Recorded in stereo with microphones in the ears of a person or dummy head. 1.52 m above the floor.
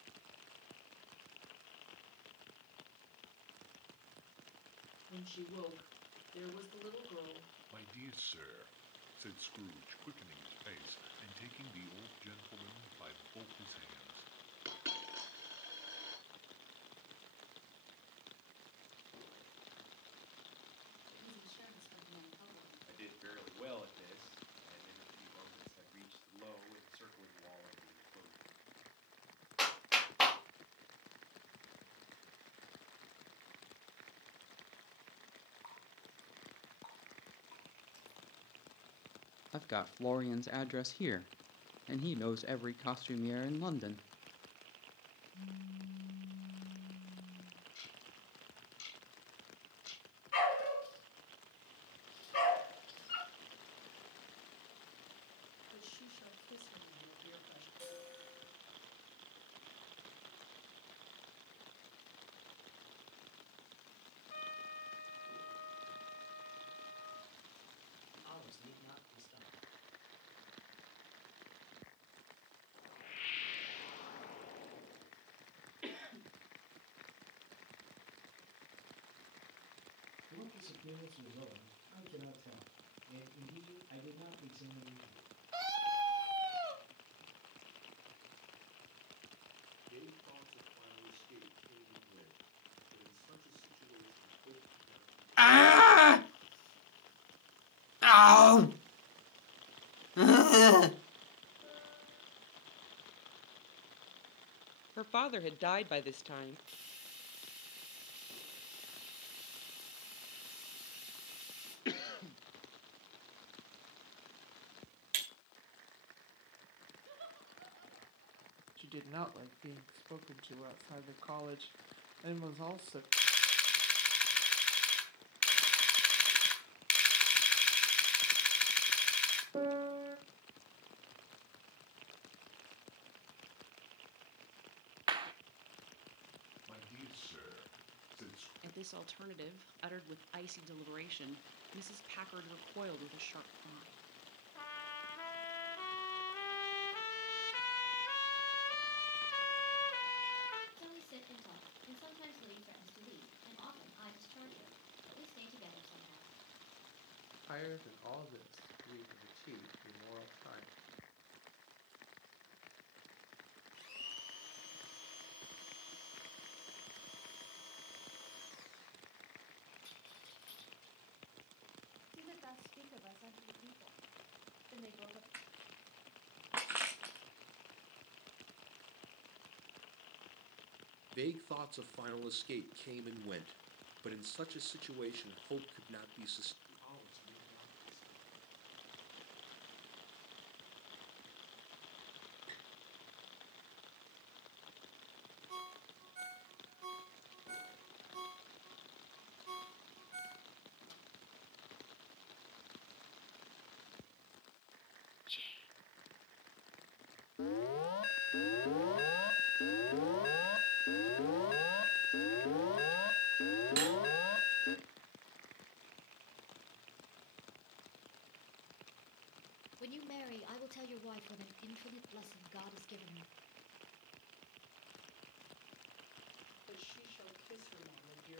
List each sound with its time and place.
5.1 s a woman speaking: 65° left (ahead or behind), 4 m
7.7 s a man speaking: 15° right (ahead or behind), 1.0 m
14.7 s a dropped coin: 20° right (ahead or behind), 5.5 m
21.1 s a woman speaking: 85° left, 4.5 m
22.9 s a man speaking: centre (ahead or behind), 3.5 m
29.6 s a clap: 5° right (ahead or behind), 3 m
35.6 s a running tap: 30° left (ahead or behind), 4.5 m
39.5 s a man speaking: 15° left (ahead or behind), 0.5 m
45.3 s a pop: 60° left (ahead or behind), 0.8 m
47.8 s ticking: 75° left (ahead or behind), 5 m
50.3 s a dog barking: 45° left (ahead or behind), 6.5 m
55.7 s a woman speaking: 70° left (ahead or behind), 3 m
57.8 s a chime: 15° left (ahead or behind), 1.5 m
64.3 s a trumpet: 35° left (ahead or behind), 2.5 m
68.1 s a man speaking: 50° left (ahead or behind), 6.5 m
72.7 s a whoosh: 40° left (ahead or behind), 0.8 m
75.8 s a cough: centre (ahead or behind), 3 m
80.3 s a man speaking: 50° right (ahead or behind), 3 m
85.5 s a scream: 25° right (ahead or behind), 3 m
89.9 s a man speaking: 35° right (ahead or behind), 3.5 m
95.4 s a shout: 80° left, 0.9 m
101.6 s a piano: 5° left (ahead or behind), 2.5 m
105.0 s a woman speaking: 35° left (ahead or behind), 0.5 m
106.7 s frying: 10° right (ahead or behind), 5.5 m
111.8 s a cough: 20° left (ahead or behind), 0.6 m
115.1 s breaking glass: 40° right (ahead or behind), 1.3 m
117.1 s laughter: 65° right (ahead or behind), 1.4 m
118.8 s a woman speaking: 20° right (ahead or behind), 0.7 m
123.1 s a camera shutter: 5° left (ahead or behind), 1.3 m
129.6 s a piano: 20° right (ahead or behind), 0.9 m
135.1 s a clap: 30° right (ahead or behind), 0.8 m
136.7 s a man speaking: 10° left (ahead or behind), 2 m
138.6 s a woman speaking: 55° right (ahead or behind), 0.7 m
144.6 s a trumpet: 15° left (ahead or behind), 1.2 m
150.8 s a woman speaking: 20° left (ahead or behind), 3 m
157.5 s a man speaking: 60° left (ahead or behind), 1.0 m
163.7 s a blender: 45° left (ahead or behind), 6 m
169.8 s a dropped coin: 55° left (ahead or behind), 4.5 m
172.1 s a woman speaking: 5° right (ahead or behind), 2 m
175.3 s crushing: 5° right (ahead or behind), 1.0 m
181.1 s a man speaking: 55° right (ahead or behind), 0.9 m
186.7 s a man speaking: 70° left (ahead or behind), 4 m
192.5 s a squeak: 30° right (ahead or behind), 1.9 m
195.5 s a ringtone: 30° right (ahead or behind), 4 m
200.9 s a microwave: 70° left (ahead or behind), 5 m
205.3 s whispering: centre (ahead or behind), 0.6 m
207.4 s an alarm: 75° left (ahead or behind), 0.9 m
213.8 s cutlery clinking: 50° right (ahead or behind), 1.0 m
219.8 s a woman speaking: 45° left (ahead or behind), 1.5 m
226.7 s a woman speaking: 45° left (ahead or behind), 6.5 m